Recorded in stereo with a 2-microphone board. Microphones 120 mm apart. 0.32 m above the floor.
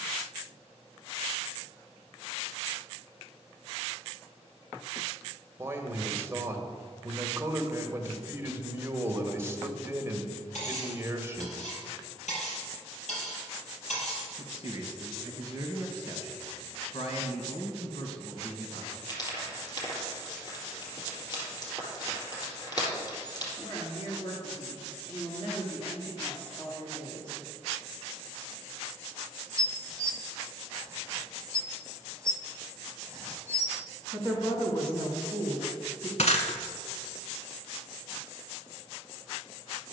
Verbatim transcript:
Finally, I saw it. When that Kodak man went to feed his mule and I slipped in and hit the airship. Seriously, I deserve your respect, for I am the only conversible being alive. You are a mere workpiece, and will never be anything else all your days. But their brother was no fool.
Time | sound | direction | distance
5.6 | a man speaking | 20° right (ahead or behind) | 1.3 m
10.6 | cutlery clinking | 75° left (ahead or behind) | 5.5 m
14.4 | a man speaking | 55° left (ahead or behind) | 2.5 m
19.1 | frying | 35° left (ahead or behind) | 4 m
23.6 | a woman speaking | 40° left (ahead or behind) | 3.5 m
29.6 | dishes clattering | 25° right (ahead or behind) | 1.2 m
34.1 | a woman speaking | 45° left (ahead or behind) | 3 m
36.2 | breaking glass | 65° left (ahead or behind) | 1.1 m